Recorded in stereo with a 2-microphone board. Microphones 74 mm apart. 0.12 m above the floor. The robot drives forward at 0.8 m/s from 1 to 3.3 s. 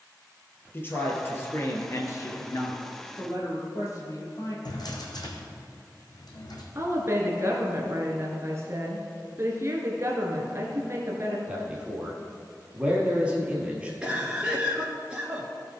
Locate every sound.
0.7 s a man speaking: 30° left (ahead or behind), 2.5 m; by 2.8 s 45° left (ahead or behind), 1.6 m
3.2 s a woman speaking: 45° left (ahead or behind), 2.5 m
4.7 s a drawer: 65° left (ahead or behind), 2 m
6.8 s a woman speaking: 35° right (ahead or behind), 1.7 m
11.5 s a man speaking: 15° right (ahead or behind), 2.5 m
14.0 s a cough: 15° right (ahead or behind), 1.7 m